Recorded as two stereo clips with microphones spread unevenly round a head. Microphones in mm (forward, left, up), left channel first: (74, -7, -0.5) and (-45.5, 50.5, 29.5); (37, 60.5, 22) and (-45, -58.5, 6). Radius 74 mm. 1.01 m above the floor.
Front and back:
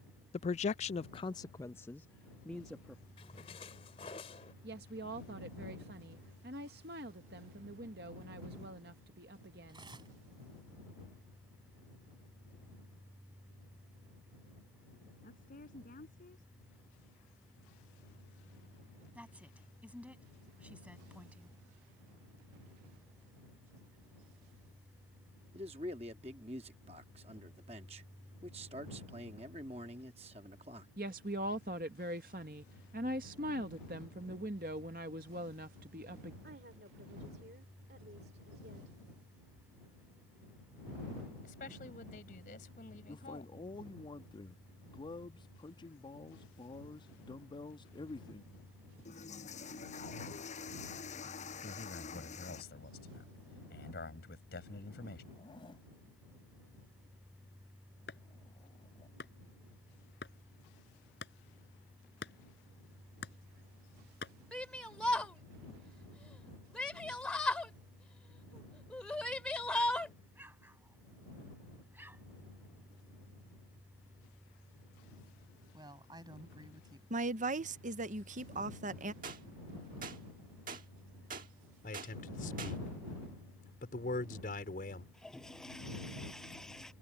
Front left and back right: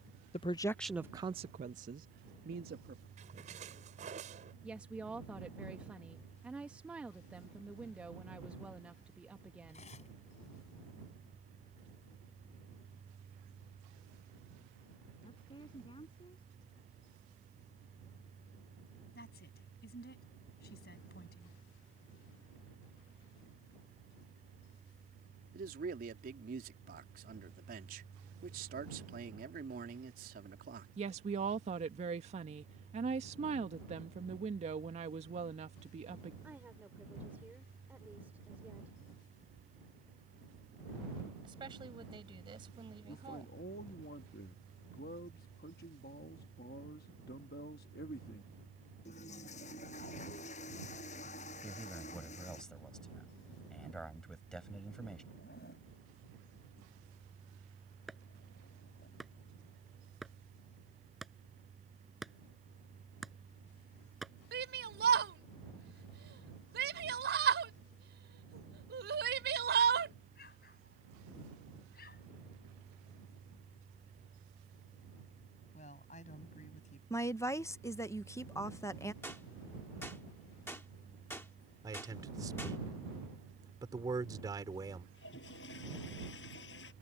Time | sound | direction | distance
0.3 | a man speaking | 5° left | ?
3.2 | a splash | 80° right | ?
4.6 | a woman speaking | 155° left | ?
9.7 | cutlery clinking | 100° left | ?
15.2 | a woman speaking | 5° right | ?
19.1 | a woman speaking | 75° left | ?
25.5 | a man speaking | 150° right | ?
31.0 | a woman speaking | 170° right | ?
36.4 | a woman speaking | 155° left | ?
41.4 | a woman speaking | 65° right | ?
43.1 | a man speaking | 30° left | ?
49.0 | a toilet flushing | 10° left | ?
51.6 | a man speaking | 30° right | ?
55.3 | a zipper | 30° left | ?
58.1 | chopping | 35° right | ?
64.5 | a shout | 110° right | ?
70.3 | an explosion | 80° left | ?
75.7 | a woman speaking | 95° left | ?
77.1 | a woman speaking | 130° left | ?
79.2 | a gunshot | 130° left | ?
81.8 | a man speaking | 60° right | ?
85.1 | a toilet flushing | 60° left | ?